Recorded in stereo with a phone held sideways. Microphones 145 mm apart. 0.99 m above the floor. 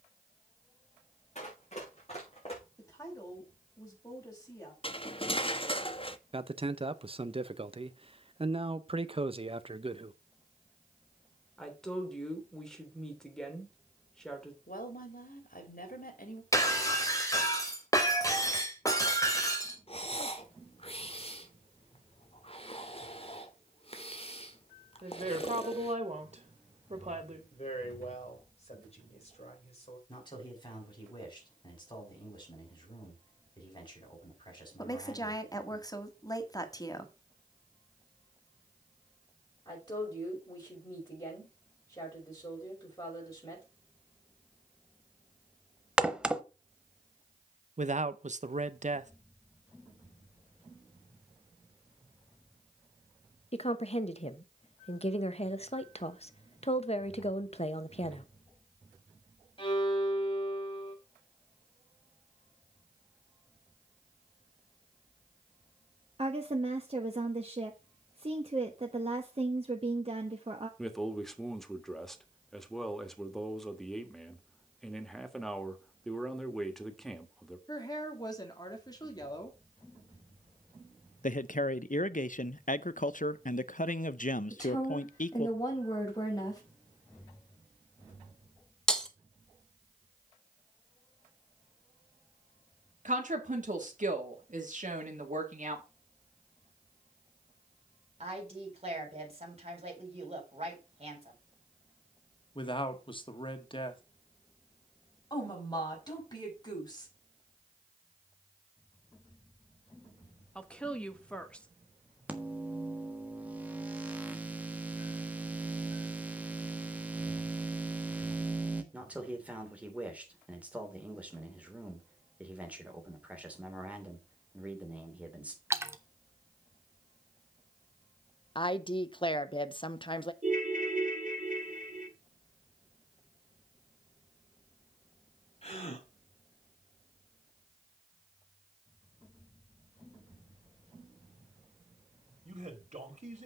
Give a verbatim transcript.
The title was Bodicea. Got the tent up with some difficulty, and now pretty cozy after a good hoop. I told you we should meet again, shouted. Well, my lad, I've never met anyone. It's very probable I won't, replied Luke. Very well, said the genius, drawing his sword. Not till he had found what he wished and installed the Englishman in his room did he venture to open the precious. What makes the giant at work so late, thought Tio. I told you we should meet again, shouted the soldier to Father De Smet. Without was the Red Death. She comprehended him, and giving her head a slight toss, told Very to go and play on the piano. Argus the Master was on the ship, seeing to it that the last things were being done before Ar- With Ulric's wounds were dressed, as well as were those of the ape-man, and in half an hour they were on their way to the camp of the... Her hair was an artificial yellow. They had carried irrigation, agriculture, and the cutting of gems to a point equal... and the one word were enough. Contrapuntal skill is shown in the working out. I declare, Bibbs, sometimes lately you look right handsome. Without was the Red Death. Oh, Mama, don't be a goose. I'll kill you first. Not till he had found what he wished and installed the Englishman in his room did he venture to open the precious memorandum and read the name he had been... Sp- I declare, Bibbs, sometimes... Like- You had donkeys in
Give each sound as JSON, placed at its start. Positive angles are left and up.
{"t": 1.4, "sound": "running footsteps", "side_deg": 50, "distance_m": 5.0}
{"t": 2.8, "sound": "a woman speaking", "side_deg": 25, "distance_m": 5.0}
{"t": 4.8, "sound": "cutlery clinking", "side_deg": 40, "distance_m": 0.8}
{"t": 6.3, "sound": "a man speaking", "side_deg": -40, "distance_m": 0.8}
{"t": 11.6, "sound": "a woman speaking", "side_deg": 5, "distance_m": 3.0}
{"t": 14.7, "sound": "a woman speaking", "side_deg": 75, "distance_m": 3.0}
{"t": 16.5, "sound": "breaking glass", "side_deg": 20, "distance_m": 2.5}
{"t": 19.9, "sound": "breathing", "side_deg": 40, "distance_m": 1.4}
{"t": 25.0, "sound": "a woman speaking", "side_deg": -50, "distance_m": 2.0}
{"t": 27.5, "sound": "a man speaking", "side_deg": 45, "distance_m": 4.0}
{"t": 30.1, "sound": "a man speaking", "side_deg": 30, "distance_m": 6.0}
{"t": 34.8, "sound": "a woman speaking", "side_deg": 25, "distance_m": 1.7}
{"t": 39.6, "sound": "a woman speaking", "side_deg": 30, "distance_m": 6.0}
{"t": 46.0, "sound": "a crack", "side_deg": -5, "distance_m": 0.8}
{"t": 47.8, "sound": "a man speaking", "side_deg": -55, "distance_m": 0.7}
{"t": 53.5, "sound": "a woman speaking", "side_deg": 45, "distance_m": 1.0}
{"t": 59.6, "sound": "a violin", "side_deg": 35, "distance_m": 3.5}
{"t": 66.2, "sound": "a woman speaking", "side_deg": -45, "distance_m": 1.0}
{"t": 70.8, "sound": "a man speaking", "side_deg": 0, "distance_m": 1.6}
{"t": 77.7, "sound": "a woman speaking", "side_deg": 25, "distance_m": 2.5}
{"t": 81.2, "sound": "a man speaking", "side_deg": 65, "distance_m": 0.5}
{"t": 84.5, "sound": "a woman speaking", "side_deg": 25, "distance_m": 4.5}
{"t": 88.9, "sound": "breaking glass", "side_deg": 5, "distance_m": 1.4}
{"t": 93.0, "sound": "a woman speaking", "side_deg": -60, "distance_m": 2.5}
{"t": 98.2, "sound": "a woman speaking", "side_deg": -45, "distance_m": 3.5}
{"t": 102.5, "sound": "a man speaking", "side_deg": 35, "distance_m": 1.5}
{"t": 105.3, "sound": "a woman speaking", "side_deg": 30, "distance_m": 5.5}
{"t": 110.5, "sound": "a woman speaking", "side_deg": 5, "distance_m": 1.4}
{"t": 112.3, "sound": "a microwave", "side_deg": -10, "distance_m": 1.3}
{"t": 118.9, "sound": "a man speaking", "side_deg": -10, "distance_m": 3.0}
{"t": 125.7, "sound": "a splash", "side_deg": -20, "distance_m": 0.9}
{"t": 128.6, "sound": "a woman speaking", "side_deg": 35, "distance_m": 0.7}
{"t": 130.4, "sound": "a ringtone", "side_deg": -60, "distance_m": 2.0}
{"t": 135.6, "sound": "a gasp", "side_deg": 45, "distance_m": 3.0}
{"t": 142.4, "sound": "a man speaking", "side_deg": -55, "distance_m": 2.0}